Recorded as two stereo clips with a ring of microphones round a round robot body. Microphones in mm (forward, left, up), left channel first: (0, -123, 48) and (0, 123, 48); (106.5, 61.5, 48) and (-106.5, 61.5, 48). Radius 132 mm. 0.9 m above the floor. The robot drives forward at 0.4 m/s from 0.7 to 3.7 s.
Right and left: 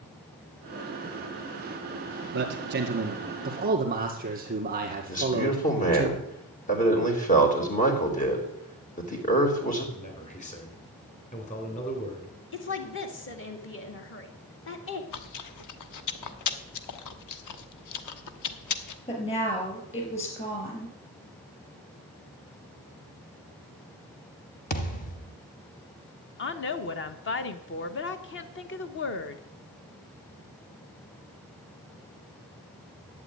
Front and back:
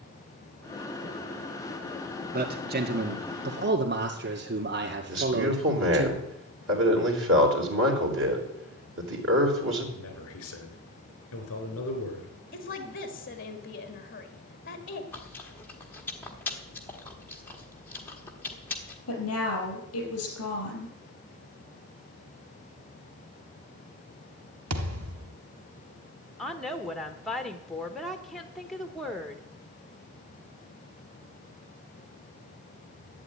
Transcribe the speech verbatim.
But, gentlemen, of all the masters whom I have this followed... This beautiful man evidently felt, as Michael did, that the earth was... Never, he said, and without another word. It's like this, said Anthea in a hurry. That ink. But now it was gone. I know what I'm fighting for, but I can't think of the word.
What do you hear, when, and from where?
2.3 s a man speaking: 135° left, 1.8 m; by 6.1 s 145° left, 2 m
5.1 s a man speaking: 150° right, 4 m
9.9 s a man speaking: 30° right, 3.5 m
12.5 s a woman speaking: 50° right, 1.7 m
15.1 s chewing: 85° right, 1.1 m
19.1 s a woman speaking: 25° right, 4 m
24.7 s a thud: 145° right, 1.3 m
26.4 s a woman speaking: 90° right, 1.2 m